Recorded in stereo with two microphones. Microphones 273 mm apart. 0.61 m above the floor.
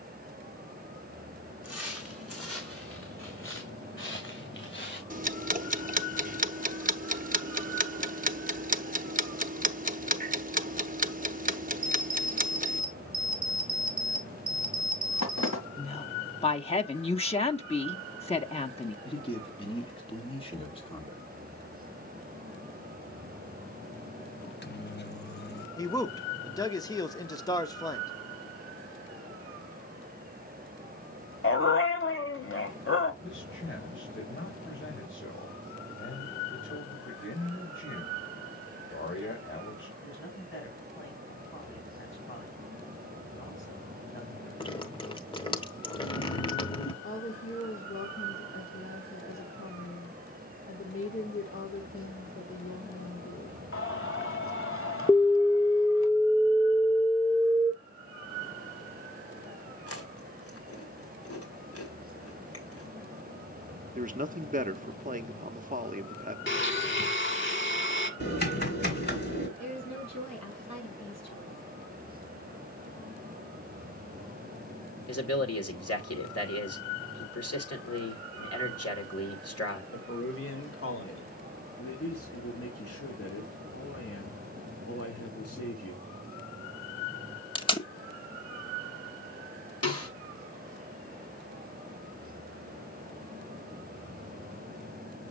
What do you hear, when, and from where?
1.6 s footsteps: 65° left (ahead or behind), 3 m; by 5.0 s 40° left (ahead or behind), 4 m
5.1 s ticking: 30° right (ahead or behind), 0.5 m
11.8 s an alarm clock: 70° left (ahead or behind), 2 m
15.8 s a woman speaking: 20° left (ahead or behind), 0.9 m
19.1 s a man speaking: 20° left (ahead or behind), 1.6 m
24.4 s a microwave: 40° left (ahead or behind), 0.6 m
25.8 s a man speaking: 15° left (ahead or behind), 1.0 m
31.4 s a dog barking: 50° left (ahead or behind), 1.2 m
33.2 s a man speaking: 45° left (ahead or behind), 3.5 m
40.0 s a man speaking: 50° left (ahead or behind), 3.5 m
44.6 s dripping: 20° left (ahead or behind), 1.0 m
47.0 s a woman speaking: 50° left (ahead or behind), 1.7 m
53.7 s singing: 50° left (ahead or behind), 1.4 m
55.1 s an alarm: 20° left (ahead or behind), 0.8 m
59.9 s chewing: 60° left (ahead or behind), 2.5 m
64.0 s a man speaking: 30° right (ahead or behind), 0.7 m
66.5 s a blender: 45° left (ahead or behind), 1.2 m
68.2 s typing on a keyboard: 40° left (ahead or behind), 3.5 m
69.6 s a woman speaking: 75° left (ahead or behind), 6 m
75.1 s a man speaking: 60° left (ahead or behind), 2.5 m
79.9 s a man speaking: 55° left (ahead or behind), 2 m
81.8 s a man speaking: 60° left (ahead or behind), 1.8 m
87.5 s tape being pulled: 20° left (ahead or behind), 1.5 m
89.8 s a snare drum: 60° left (ahead or behind), 6 m